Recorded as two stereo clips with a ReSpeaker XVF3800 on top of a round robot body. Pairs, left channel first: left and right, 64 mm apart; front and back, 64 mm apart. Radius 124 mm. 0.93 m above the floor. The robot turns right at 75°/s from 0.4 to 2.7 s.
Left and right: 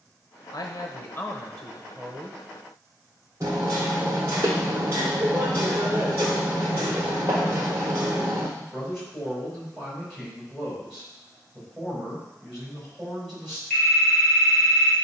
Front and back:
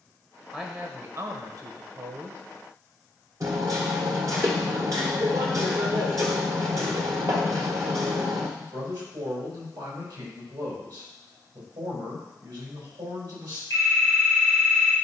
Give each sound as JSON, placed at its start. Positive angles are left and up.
{"t": 0.5, "sound": "a man speaking", "azimuth_deg": 75, "distance_m": 0.9}
{"t": 3.4, "sound": "hammering", "azimuth_deg": -150, "distance_m": 0.8}
{"t": 8.6, "sound": "a man speaking", "azimuth_deg": -175, "distance_m": 4.5}
{"t": 13.7, "sound": "a phone ringing", "azimuth_deg": 175, "distance_m": 3.0}